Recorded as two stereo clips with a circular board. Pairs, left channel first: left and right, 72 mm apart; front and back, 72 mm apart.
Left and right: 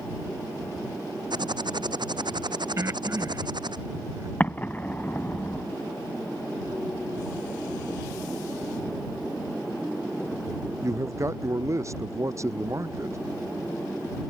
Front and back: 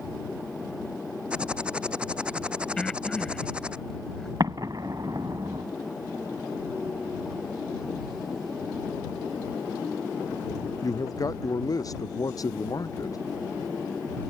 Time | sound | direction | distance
1.3 | typing on a keyboard | 105° right | ?
2.8 | breathing | 80° right | ?
4.4 | an explosion | 155° left | ?
10.8 | a man speaking | 40° right | ?